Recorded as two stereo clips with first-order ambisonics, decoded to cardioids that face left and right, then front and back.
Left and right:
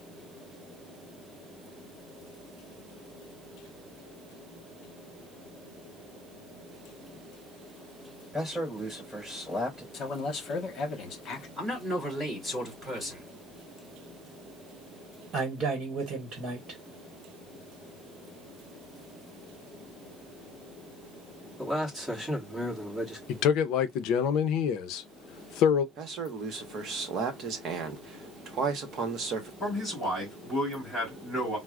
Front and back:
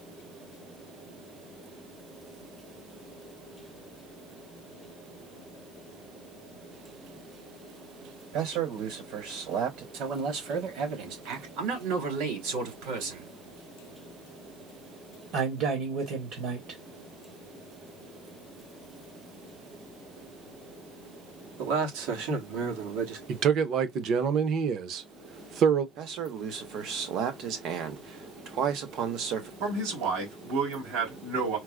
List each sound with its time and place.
8.3 s a man speaking: straight behind, 3 m
9.9 s a man speaking: 145° left, 1.1 m
11.6 s a man speaking: 170° right, 3.5 m
15.3 s a man speaking: 145° right, 1.3 m
21.6 s a man speaking: 175° right, 1.4 m
23.3 s a man speaking: 125° left, 0.6 m
25.9 s a man speaking: 140° right, 0.9 m
29.6 s a man speaking: 170° left, 3 m